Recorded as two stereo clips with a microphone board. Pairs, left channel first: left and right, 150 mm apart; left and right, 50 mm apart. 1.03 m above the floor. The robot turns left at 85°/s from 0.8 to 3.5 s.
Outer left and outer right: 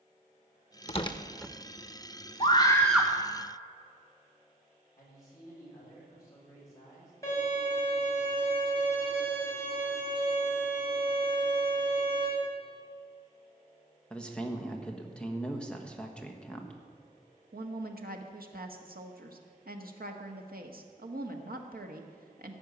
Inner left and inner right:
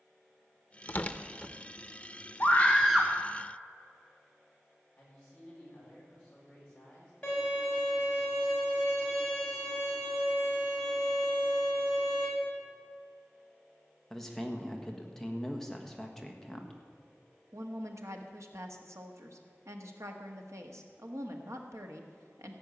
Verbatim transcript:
Have you seen any other of so great size? Of his family I could obtain no satisfactory account. One woman tried to push past the soldiers, and to strike her in the face, a woman, not thirty, and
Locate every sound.
0.9 s tearing paper: 45° left (ahead or behind), 0.7 m; by 1.6 s 5° right (ahead or behind), 0.7 m
2.4 s a scream: 45° left, 1.7 m; by 3.1 s 15° right, 1.7 m
5.0 s a man speaking: 20° left (ahead or behind), 6 m
7.2 s a violin: 20° left (ahead or behind), 5.5 m
14.1 s a man speaking: 5° left (ahead or behind), 1.5 m
17.5 s a woman speaking: 80° right, 1.5 m